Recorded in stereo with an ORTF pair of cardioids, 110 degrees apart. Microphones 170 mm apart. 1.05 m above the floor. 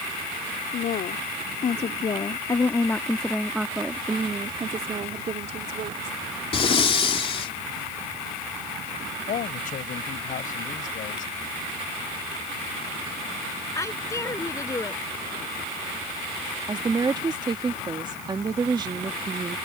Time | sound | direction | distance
0.7 | a woman speaking | 55° left | ?
6.5 | breathing | 35° left | ?
9.3 | a man speaking | 50° left | ?
13.8 | a woman speaking | 20° left | ?
16.7 | a woman speaking | 25° right | ?